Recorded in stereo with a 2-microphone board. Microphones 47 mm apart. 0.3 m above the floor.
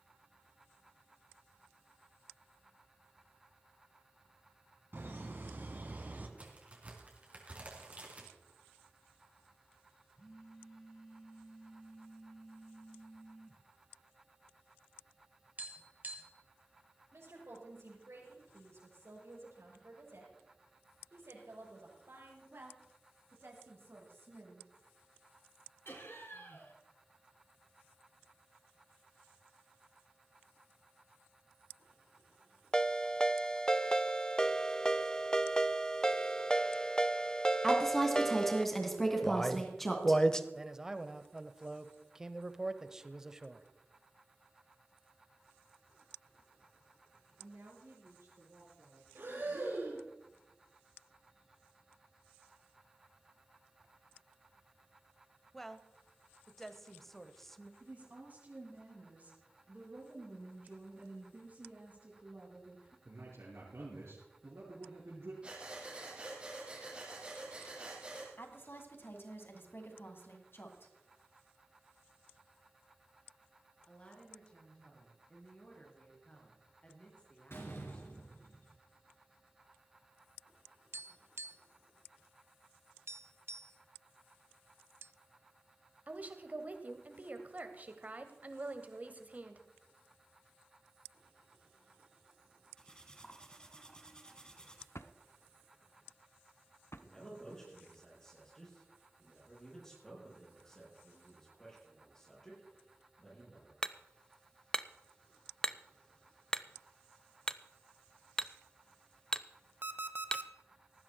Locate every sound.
4.9 s laughter: 55° right (ahead or behind), 2.5 m; by 6.3 s 40° right (ahead or behind), 2.5 m
6.4 s a crack: 30° right (ahead or behind), 3.5 m
10.2 s a phone buzzing: 10° left (ahead or behind), 3.5 m
15.6 s tapping: 40° right (ahead or behind), 2 m
17.1 s a woman speaking: 70° right (ahead or behind), 6.5 m
22.5 s a woman speaking: 55° right (ahead or behind), 2.5 m
25.9 s laughter: 65° left (ahead or behind), 5 m
32.7 s a ringtone: 15° left (ahead or behind), 0.6 m
37.6 s a woman speaking: 5° left (ahead or behind), 3 m
39.2 s a man speaking: 15° left (ahead or behind), 0.9 m
40.5 s a man speaking: 10° right (ahead or behind), 1.0 m
47.4 s a woman speaking: 75° right (ahead or behind), 3.5 m
49.1 s breathing: 60° right (ahead or behind), 7.5 m
55.5 s a woman speaking: 5° left (ahead or behind), 1.2 m
57.8 s a woman speaking: 35° right (ahead or behind), 8.5 m
63.0 s a man speaking: 70° right (ahead or behind), 5 m
65.4 s breathing: 25° right (ahead or behind), 5.5 m
68.4 s a woman speaking: 55° left (ahead or behind), 2.5 m
73.9 s a woman speaking: 25° left (ahead or behind), 5 m
77.5 s a door slam: 60° left (ahead or behind), 4 m
80.9 s tapping: 65° right (ahead or behind), 0.6 m
86.1 s a woman speaking: 35° right (ahead or behind), 1.3 m
92.8 s cutlery clinking: 15° left (ahead or behind), 1.8 m
95.0 s a drawer: 75° left (ahead or behind), 0.7 m
97.0 s a man speaking: 10° left (ahead or behind), 7.5 m
103.8 s hammering: 15° left (ahead or behind), 0.5 m
109.8 s an alarm clock: 50° right (ahead or behind), 0.9 m